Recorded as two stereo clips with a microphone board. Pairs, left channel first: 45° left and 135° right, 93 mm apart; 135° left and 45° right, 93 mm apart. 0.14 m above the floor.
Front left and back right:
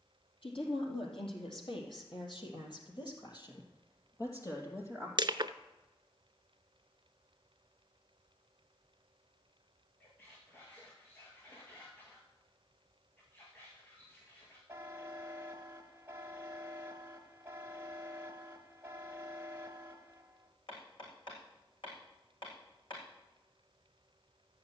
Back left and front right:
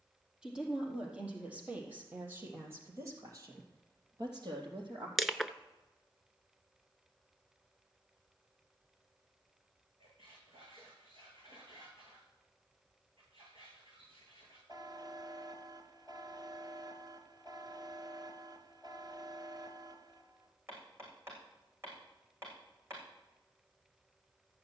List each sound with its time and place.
0.4 s a woman speaking: 40° left, 4 m; by 5.1 s 15° right, 3.5 m
5.2 s crushing: 135° right, 0.7 m
10.0 s a squeak: 25° right, 7 m
14.7 s a buzzer: 70° right, 1.4 m
20.7 s hammering: 15° left, 7 m